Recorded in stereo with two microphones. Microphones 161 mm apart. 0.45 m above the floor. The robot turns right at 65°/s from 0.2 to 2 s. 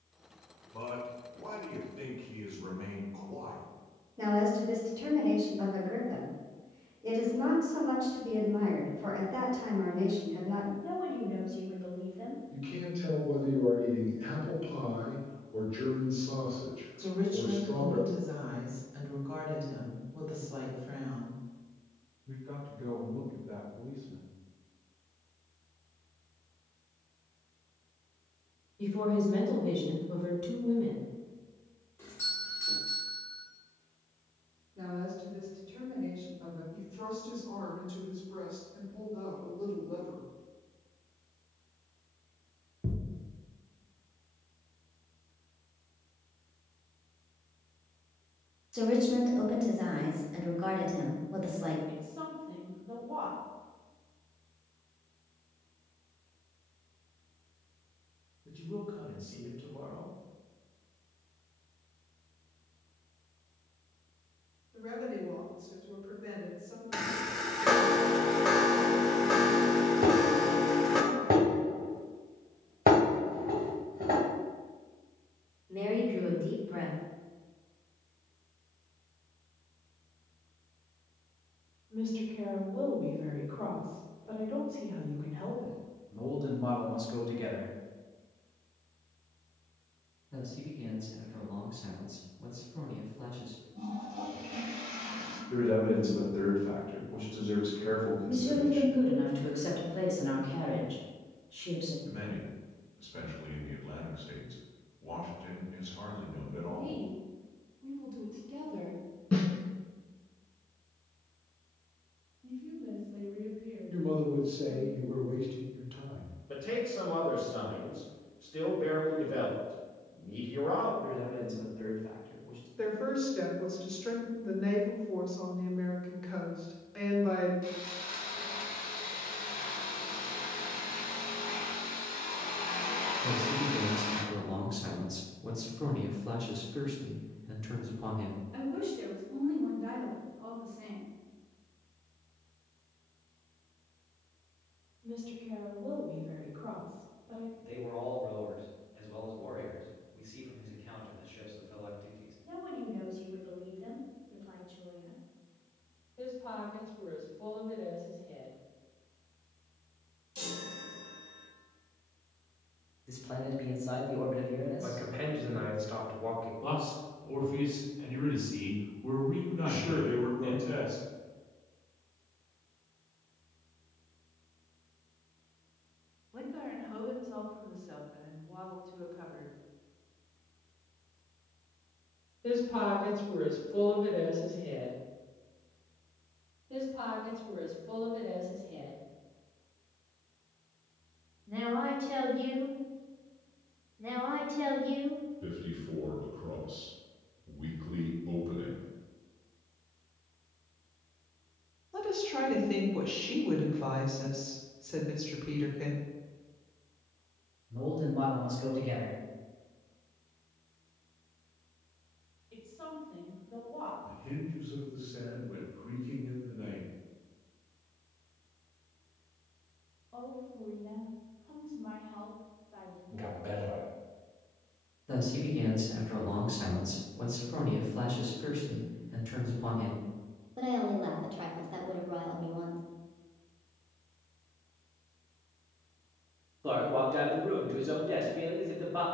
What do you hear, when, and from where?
0.7 s a man speaking: 150° left, 1.2 m; by 3.7 s 125° right, 1.2 m
4.2 s a woman speaking: 25° right (ahead or behind), 1.4 m
10.8 s a woman speaking: 25° left (ahead or behind), 1.7 m
12.5 s a man speaking: 40° left (ahead or behind), 1.6 m
17.0 s a woman speaking: 10° right (ahead or behind), 1.1 m
22.3 s a man speaking: 40° right (ahead or behind), 2.0 m
28.8 s a woman speaking: 50° left (ahead or behind), 1.8 m
32.0 s a doorbell: 15° left (ahead or behind), 1.3 m
34.8 s a woman speaking: 25° right (ahead or behind), 1.8 m
36.7 s a woman speaking: 35° left (ahead or behind), 1.3 m
42.8 s a thud: 65° right (ahead or behind), 0.5 m
48.7 s a woman speaking: 5° right (ahead or behind), 0.7 m
51.9 s a woman speaking: 25° right (ahead or behind), 1.4 m
58.5 s a man speaking: 10° left (ahead or behind), 1.1 m
64.7 s a woman speaking: 35° left (ahead or behind), 1.7 m
66.9 s a chime: centre (ahead or behind), 0.6 m
70.0 s dishes clattering: 65° right (ahead or behind), 1.1 m
75.7 s a woman speaking: 15° right (ahead or behind), 1.9 m
81.9 s a woman speaking: 35° left (ahead or behind), 1.5 m
86.1 s a man speaking: 25° left (ahead or behind), 0.8 m
90.3 s a man speaking: 15° left (ahead or behind), 1.4 m
93.8 s a toilet flushing: 60° right (ahead or behind), 1.4 m
95.5 s a man speaking: 35° left (ahead or behind), 1.2 m
98.3 s a woman speaking: 45° left (ahead or behind), 1.6 m
102.0 s a man speaking: 45° left (ahead or behind), 1.3 m
106.7 s a woman speaking: 50° right (ahead or behind), 1.7 m
109.3 s a snare drum: 5° left (ahead or behind), 1.6 m
112.4 s a woman speaking: 5° right (ahead or behind), 1.2 m
113.9 s a man speaking: 35° right (ahead or behind), 0.8 m
116.5 s a man speaking: 60° left (ahead or behind), 1.8 m
121.0 s a man speaking: 55° left (ahead or behind), 1.7 m
122.8 s a woman speaking: 5° left (ahead or behind), 0.9 m
127.6 s sawing: 55° left (ahead or behind), 0.6 m
133.2 s a man speaking: centre (ahead or behind), 0.7 m
138.5 s a woman speaking: 25° right (ahead or behind), 1.7 m
145.0 s a woman speaking: 35° right (ahead or behind), 1.3 m
147.6 s a man speaking: 45° left (ahead or behind), 1.4 m
152.4 s a woman speaking: 35° right (ahead or behind), 1.6 m
156.2 s a woman speaking: 45° left (ahead or behind), 1.7 m
160.3 s a chime: 30° right (ahead or behind), 1.3 m
163.1 s a man speaking: 15° left (ahead or behind), 0.8 m
164.8 s a man speaking: 5° right (ahead or behind), 1.0 m
166.6 s a man speaking: 65° left (ahead or behind), 1.9 m
169.6 s a man speaking: 35° left (ahead or behind), 1.6 m
176.3 s a woman speaking: centre (ahead or behind), 0.8 m
182.4 s a woman speaking: 50° left (ahead or behind), 1.6 m
186.7 s a woman speaking: 40° right (ahead or behind), 1.5 m
191.5 s a woman speaking: 10° right (ahead or behind), 0.8 m
194.0 s a woman speaking: 15° right (ahead or behind), 0.8 m
195.4 s a man speaking: 30° right (ahead or behind), 1.0 m
201.9 s a woman speaking: 5° left (ahead or behind), 0.8 m
207.7 s a man speaking: 50° right (ahead or behind), 1.5 m
212.5 s a woman speaking: 30° left (ahead or behind), 1.6 m
214.0 s a man speaking: 15° left (ahead or behind), 1.2 m
220.1 s a woman speaking: 10° left (ahead or behind), 1.4 m
223.1 s a man speaking: 15° right (ahead or behind), 0.8 m
225.1 s a man speaking: 50° left (ahead or behind), 1.5 m
230.6 s a woman speaking: 35° right (ahead or behind), 0.8 m
236.6 s a man speaking: 20° right (ahead or behind), 0.7 m